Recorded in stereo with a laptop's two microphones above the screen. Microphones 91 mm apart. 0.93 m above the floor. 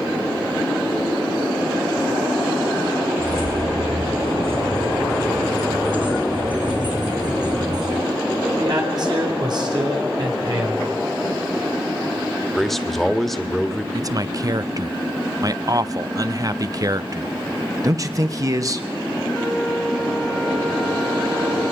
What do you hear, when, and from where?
3.2 s keys jangling: 80° right, 5 m; by 8.0 s 40° right (ahead or behind), 7.5 m
8.6 s a man speaking: 50° right (ahead or behind), 4.5 m
12.6 s a man speaking: centre (ahead or behind), 1.5 m
13.9 s a man speaking: 40° right (ahead or behind), 0.5 m
17.8 s a man speaking: 35° right (ahead or behind), 1.3 m
19.3 s a flute: centre (ahead or behind), 7.5 m